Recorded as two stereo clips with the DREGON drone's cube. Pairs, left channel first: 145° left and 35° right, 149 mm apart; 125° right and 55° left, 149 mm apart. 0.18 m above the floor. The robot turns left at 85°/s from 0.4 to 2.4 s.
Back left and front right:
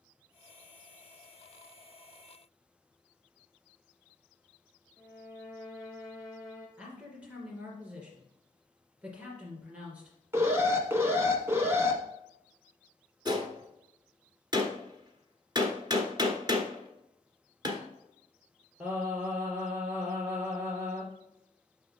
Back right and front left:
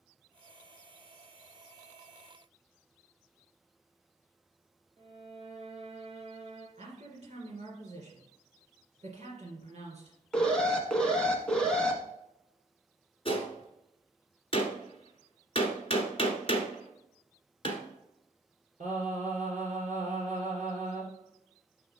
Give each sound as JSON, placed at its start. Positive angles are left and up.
{"t": 5.0, "sound": "a violin", "azimuth_deg": 55, "distance_m": 2.5}
{"t": 6.8, "sound": "a man speaking", "azimuth_deg": 45, "distance_m": 3.0}
{"t": 10.3, "sound": "an alarm", "azimuth_deg": -50, "distance_m": 1.1}
{"t": 13.2, "sound": "a gunshot", "azimuth_deg": -90, "distance_m": 1.2}
{"t": 18.8, "sound": "singing", "azimuth_deg": 50, "distance_m": 3.0}